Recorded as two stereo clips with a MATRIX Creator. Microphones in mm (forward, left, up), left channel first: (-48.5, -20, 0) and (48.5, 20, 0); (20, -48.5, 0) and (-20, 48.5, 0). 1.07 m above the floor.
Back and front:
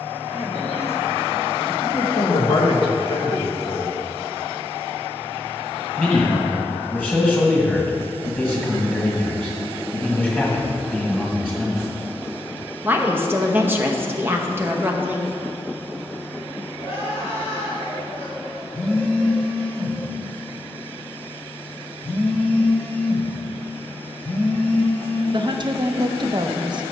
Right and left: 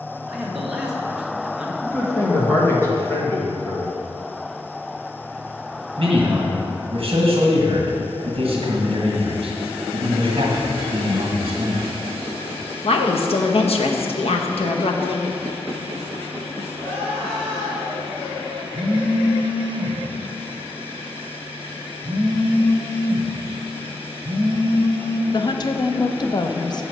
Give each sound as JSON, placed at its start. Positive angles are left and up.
{"t": 0.3, "sound": "a man speaking", "azimuth_deg": -165, "distance_m": 1.3}
{"t": 1.8, "sound": "a man speaking", "azimuth_deg": -130, "distance_m": 1.6}
{"t": 6.0, "sound": "a man speaking", "azimuth_deg": 125, "distance_m": 1.6}
{"t": 12.8, "sound": "a woman speaking", "azimuth_deg": -45, "distance_m": 0.8}
{"t": 16.8, "sound": "crying", "azimuth_deg": -140, "distance_m": 2.5}
{"t": 18.7, "sound": "a phone buzzing", "azimuth_deg": 130, "distance_m": 0.7}
{"t": 25.3, "sound": "a woman speaking", "azimuth_deg": -20, "distance_m": 0.6}